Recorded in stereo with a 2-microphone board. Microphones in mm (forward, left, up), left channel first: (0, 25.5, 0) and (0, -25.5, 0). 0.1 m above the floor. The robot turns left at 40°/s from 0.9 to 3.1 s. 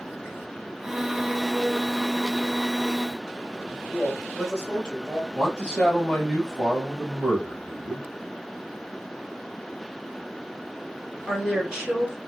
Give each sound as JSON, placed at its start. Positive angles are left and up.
{"t": 3.9, "sound": "a woman speaking", "side_deg": 15, "distance_m": 1.9}
{"t": 5.3, "sound": "a man speaking", "side_deg": 20, "distance_m": 1.4}
{"t": 11.3, "sound": "a woman speaking", "side_deg": -20, "distance_m": 1.6}